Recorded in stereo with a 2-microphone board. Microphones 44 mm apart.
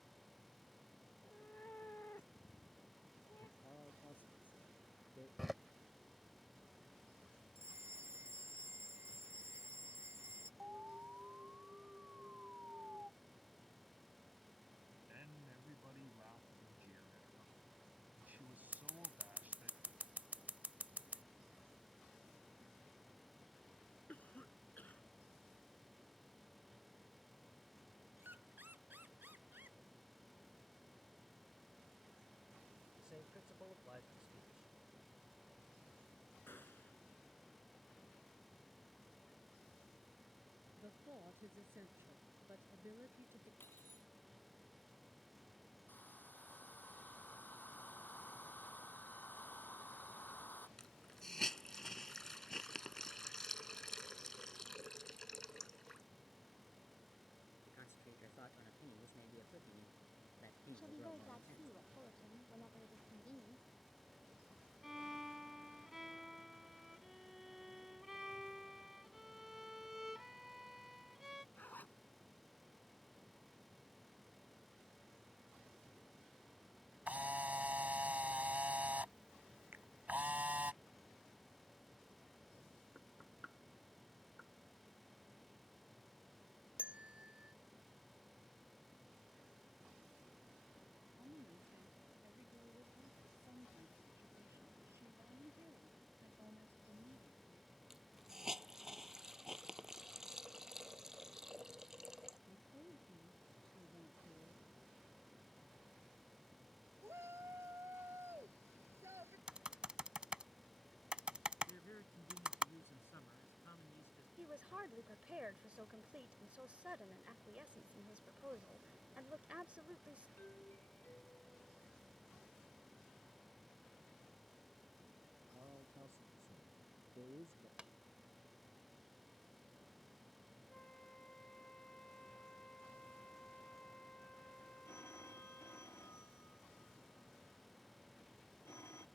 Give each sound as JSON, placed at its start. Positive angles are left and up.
{"t": 1.1, "sound": "a cat meowing", "side_deg": 40}
{"t": 3.6, "sound": "a man speaking", "side_deg": 50}
{"t": 5.4, "sound": "a door slam", "side_deg": -5}
{"t": 7.5, "sound": "a bell", "side_deg": -70}
{"t": 10.6, "sound": "an alarm", "side_deg": -25}
{"t": 15.1, "sound": "a man speaking", "side_deg": -40}
{"t": 18.7, "sound": "scissors", "side_deg": -35}
{"t": 24.1, "sound": "a cough", "side_deg": 45}
{"t": 28.2, "sound": "a squeak", "side_deg": -50}
{"t": 33.0, "sound": "a man speaking", "side_deg": -20}
{"t": 36.5, "sound": "a gunshot", "side_deg": 55}
{"t": 40.8, "sound": "a woman speaking", "side_deg": -65}
{"t": 43.6, "sound": "cutlery clinking", "side_deg": 55}
{"t": 45.9, "sound": "a hair dryer", "side_deg": 45}
{"t": 50.8, "sound": "a hiss", "side_deg": 10}
{"t": 57.7, "sound": "a man speaking", "side_deg": 75}
{"t": 60.7, "sound": "a woman speaking", "side_deg": 20}
{"t": 64.8, "sound": "a violin", "side_deg": -10}
{"t": 71.5, "sound": "a zipper", "side_deg": 45}
{"t": 77.1, "sound": "a camera shutter", "side_deg": -40}
{"t": 79.7, "sound": "a finger snap", "side_deg": -50}
{"t": 83.0, "sound": "knocking", "side_deg": -15}
{"t": 86.8, "sound": "a bell", "side_deg": -30}
{"t": 91.2, "sound": "a woman speaking", "side_deg": -70}
{"t": 97.9, "sound": "a hiss", "side_deg": -10}
{"t": 102.5, "sound": "a woman speaking", "side_deg": 20}
{"t": 107.0, "sound": "a shout", "side_deg": -75}
{"t": 109.5, "sound": "typing on a keyboard", "side_deg": -25}
{"t": 111.7, "sound": "a man speaking", "side_deg": 65}
{"t": 114.4, "sound": "a woman speaking", "side_deg": -30}
{"t": 120.4, "sound": "a doorbell", "side_deg": 50}
{"t": 125.5, "sound": "a man speaking", "side_deg": -85}
{"t": 127.8, "sound": "tapping", "side_deg": -20}
{"t": 130.7, "sound": "a flute", "side_deg": 30}
{"t": 134.8, "sound": "a phone ringing", "side_deg": 75}